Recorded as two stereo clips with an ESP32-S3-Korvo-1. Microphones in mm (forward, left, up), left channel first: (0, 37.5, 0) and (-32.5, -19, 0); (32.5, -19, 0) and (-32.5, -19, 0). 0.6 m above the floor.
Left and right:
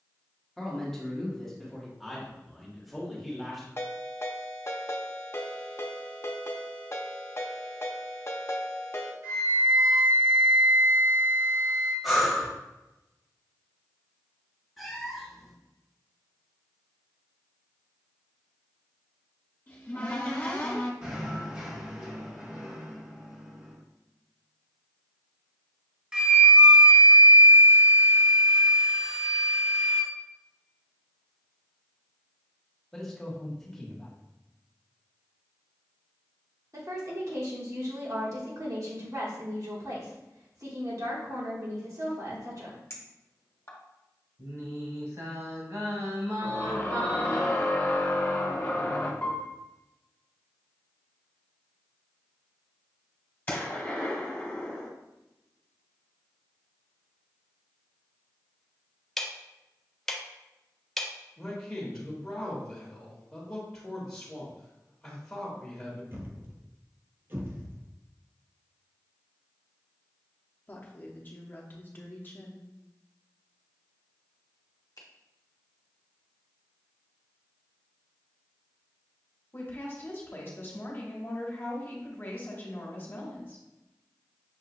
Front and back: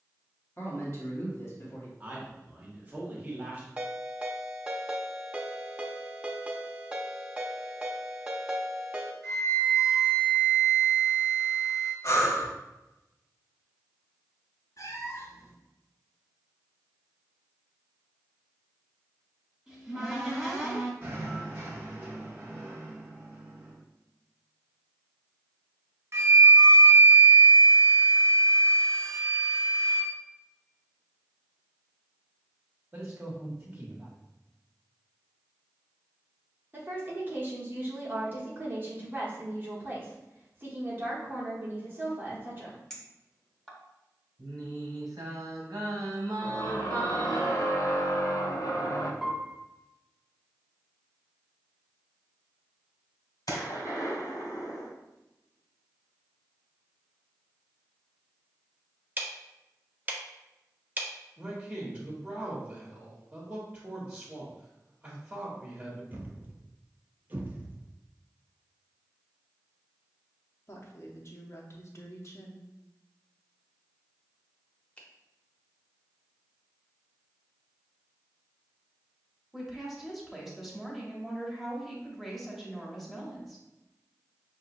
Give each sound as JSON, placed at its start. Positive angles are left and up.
{"t": 0.6, "sound": "a man speaking", "azimuth_deg": -20, "distance_m": 1.2}
{"t": 2.0, "sound": "a man speaking", "azimuth_deg": 150, "distance_m": 1.1}
{"t": 3.8, "sound": "a ringtone", "azimuth_deg": 110, "distance_m": 0.6}
{"t": 9.2, "sound": "a flute", "azimuth_deg": -100, "distance_m": 1.9}
{"t": 12.0, "sound": "breathing", "azimuth_deg": -30, "distance_m": 1.6}
{"t": 14.8, "sound": "a cat meowing", "azimuth_deg": -30, "distance_m": 1.3}
{"t": 19.7, "sound": "a cupboard door", "azimuth_deg": 100, "distance_m": 1.5}
{"t": 21.0, "sound": "knocking", "azimuth_deg": 175, "distance_m": 1.0}
{"t": 26.1, "sound": "a flute", "azimuth_deg": 170, "distance_m": 0.6}
{"t": 32.9, "sound": "a man speaking", "azimuth_deg": 140, "distance_m": 1.1}
{"t": 36.7, "sound": "a woman speaking", "azimuth_deg": -130, "distance_m": 1.4}
{"t": 42.9, "sound": "a clink", "azimuth_deg": 85, "distance_m": 0.9}
{"t": 44.4, "sound": "singing", "azimuth_deg": -160, "distance_m": 1.2}
{"t": 46.4, "sound": "a squeak", "azimuth_deg": 15, "distance_m": 1.1}
{"t": 49.2, "sound": "a piano", "azimuth_deg": 95, "distance_m": 1.2}
{"t": 53.5, "sound": "a gunshot", "azimuth_deg": -10, "distance_m": 1.5}
{"t": 59.2, "sound": "ticking", "azimuth_deg": 140, "distance_m": 0.5}
{"t": 61.4, "sound": "a man speaking", "azimuth_deg": 130, "distance_m": 1.2}
{"t": 66.1, "sound": "a thud", "azimuth_deg": -140, "distance_m": 0.7}
{"t": 70.7, "sound": "a woman speaking", "azimuth_deg": 15, "distance_m": 0.8}
{"t": 75.0, "sound": "a finger snap", "azimuth_deg": 70, "distance_m": 0.8}
{"t": 79.5, "sound": "a woman speaking", "azimuth_deg": 95, "distance_m": 1.2}